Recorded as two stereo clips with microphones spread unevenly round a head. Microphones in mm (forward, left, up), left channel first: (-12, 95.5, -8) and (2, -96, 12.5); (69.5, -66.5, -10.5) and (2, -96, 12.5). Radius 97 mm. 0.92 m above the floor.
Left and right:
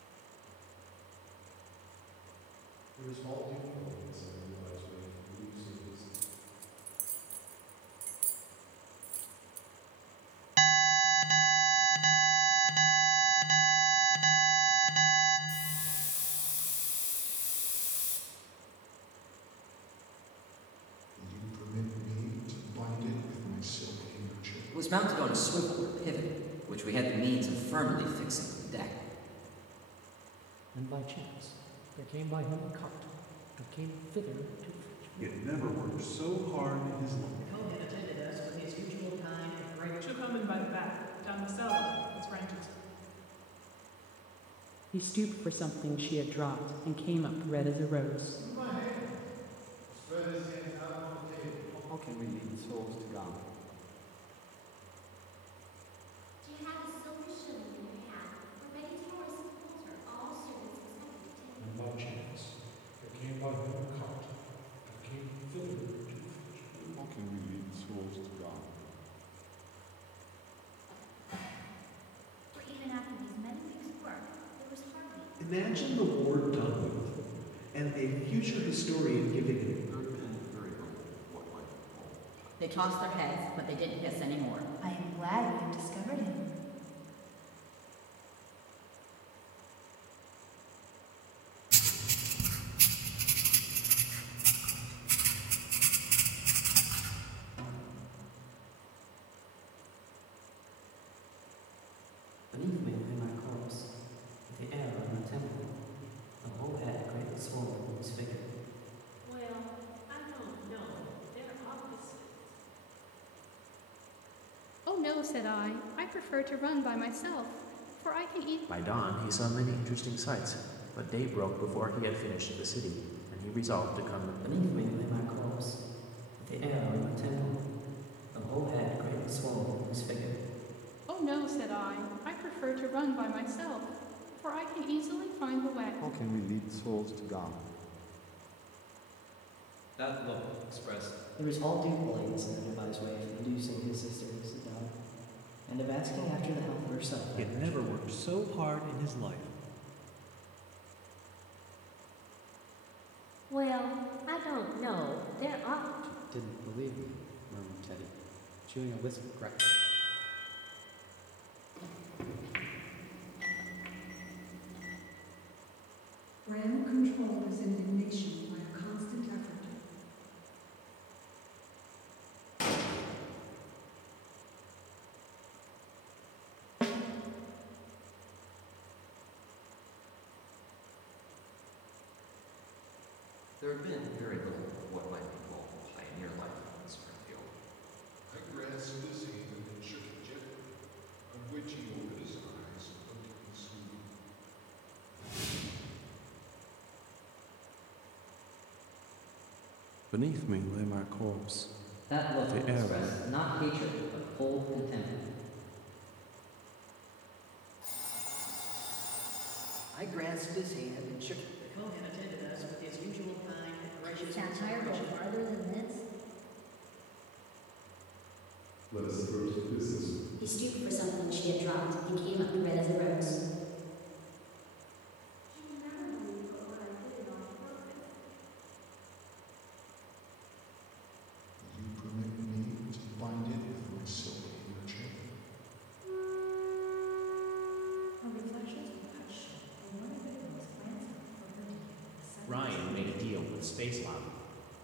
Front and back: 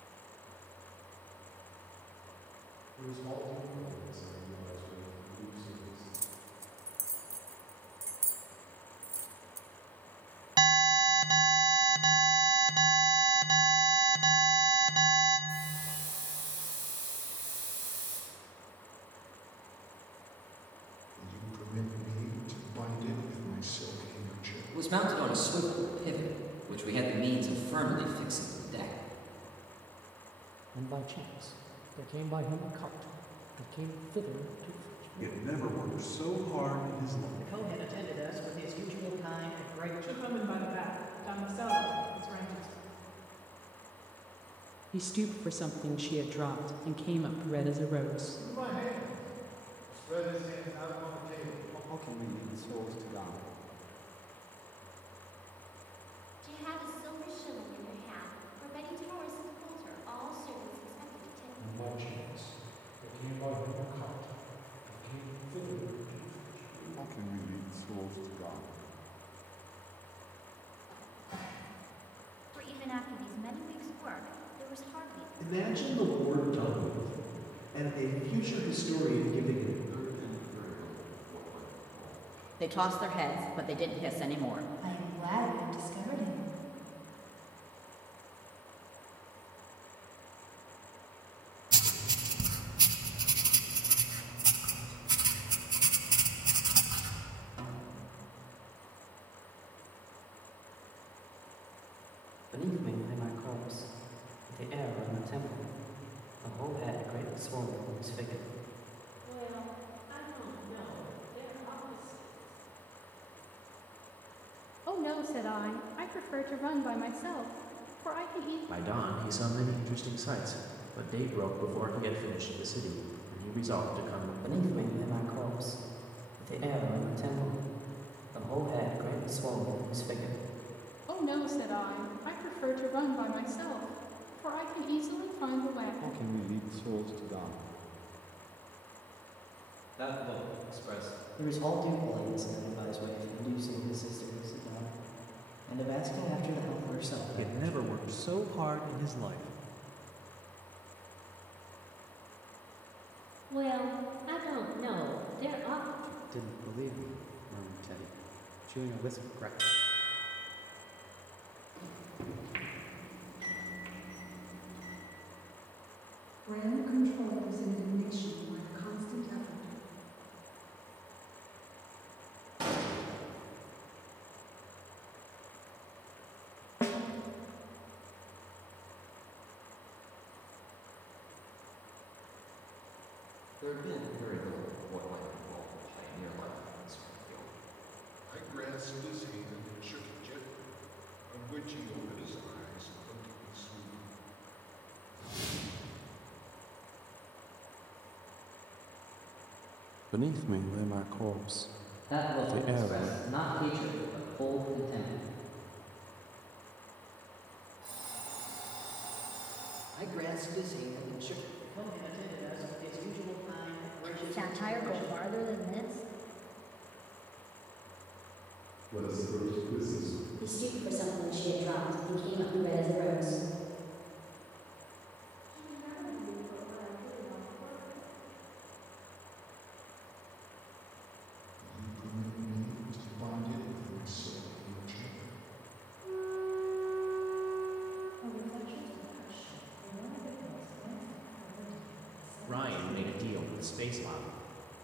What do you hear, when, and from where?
3.0 s a man speaking: 5° left, 4 m; by 6.0 s 55° left, 2.5 m
6.1 s keys jangling: 100° right, 0.7 m
10.6 s an alarm: 140° right, 0.6 m
15.5 s a hiss: 105° left, 1.6 m
21.2 s a man speaking: 35° right, 4 m
24.7 s a man speaking: 160° right, 1.7 m
30.7 s a man speaking: 120° right, 0.8 m
35.2 s a man speaking: 5° right, 1.7 m
37.4 s a man speaking: 75° right, 1.5 m
40.0 s a woman speaking: 105° left, 2 m
41.7 s a violin: 35° right, 2.5 m
44.9 s a woman speaking: 50° left, 0.5 m
48.4 s a man speaking: 50° right, 3 m
51.9 s a man speaking: 20° left, 1.3 m
56.4 s a woman speaking: 50° right, 4.5 m
61.6 s a man speaking: 50° left, 3.5 m
67.0 s a man speaking: 25° right, 1.0 m
70.9 s a cupboard door: 35° left, 1.8 m
72.5 s a woman speaking: 50° right, 1.7 m
75.4 s a man speaking: 45° left, 2.5 m
79.9 s a man speaking: 170° right, 2.5 m
82.6 s a woman speaking: 55° right, 0.9 m
84.8 s a woman speaking: 170° right, 2 m
91.7 s writing: 125° right, 0.8 m
97.6 s a snare drum: 140° right, 1.5 m
102.5 s a man speaking: 75° right, 2.5 m
109.2 s a woman speaking: 70° left, 3.5 m
114.9 s a woman speaking: 70° left, 0.6 m
118.7 s a man speaking: 155° left, 0.9 m
124.4 s a man speaking: 110° right, 1.8 m
131.1 s a woman speaking: 5° left, 1.4 m
136.0 s a man speaking: 165° left, 0.6 m
140.0 s a man speaking: 75° left, 1.7 m
141.4 s a man speaking: 30° left, 1.3 m
147.4 s a man speaking: 130° right, 0.7 m
153.5 s a woman speaking: 160° left, 1.1 m
156.0 s a man speaking: 130° right, 0.7 m
159.6 s a chime: 135° left, 1.7 m
161.8 s a microwave: straight behind, 1.6 m
166.5 s a woman speaking: 55° left, 4 m
172.6 s a gunshot: 145° left, 1.1 m
176.8 s a snare drum: 5° left, 1.1 m
183.6 s a man speaking: 55° left, 2 m
188.3 s a man speaking: 40° right, 4 m
195.1 s a whoosh: 20° left, 2.5 m
200.1 s a man speaking: 125° right, 0.5 m
202.1 s a man speaking: 45° left, 1.2 m
207.8 s an alarm clock: 115° left, 3.5 m
209.9 s a man speaking: 165° right, 1.6 m
211.6 s a man speaking: 110° left, 2.5 m
214.0 s a woman speaking: 40° right, 1.6 m
218.9 s a man speaking: 75° left, 3 m
220.4 s a woman speaking: 95° left, 3.5 m
225.5 s a woman speaking: 70° left, 4 m
231.6 s a man speaking: 160° left, 3.5 m
236.0 s a flute: 100° right, 0.8 m
238.2 s a woman speaking: 120° left, 4 m
242.5 s a man speaking: 145° right, 0.9 m